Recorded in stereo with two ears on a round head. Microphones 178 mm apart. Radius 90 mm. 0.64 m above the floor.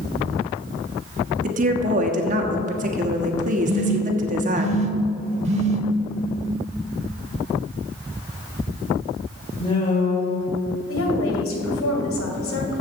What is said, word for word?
The dear boy did not look particularly pleased as he lifted his eye. No. The young ladies who perform this office are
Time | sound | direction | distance
1.4 | a woman speaking | 40° right (ahead or behind) | 1.3 m
3.7 | a phone buzzing | 35° right (ahead or behind) | 1.0 m
9.6 | a woman speaking | 25° left (ahead or behind) | 2.5 m
10.9 | a woman speaking | 75° left (ahead or behind) | 2.5 m